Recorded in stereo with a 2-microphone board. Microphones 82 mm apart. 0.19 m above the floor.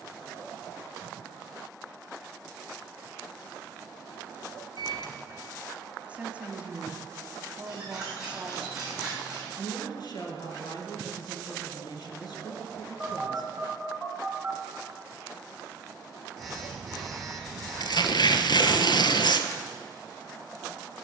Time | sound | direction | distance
4.8 | a microwave | 65° left (ahead or behind) | 2.5 m
6.1 | a woman speaking | 15° right (ahead or behind) | 1.0 m
7.7 | a squeak | 5° right (ahead or behind) | 4.5 m
9.6 | a woman speaking | 65° left (ahead or behind) | 2.5 m
13.0 | a phone buzzing | centre (ahead or behind) | 1.7 m
17.8 | tearing paper | 70° left (ahead or behind) | 0.9 m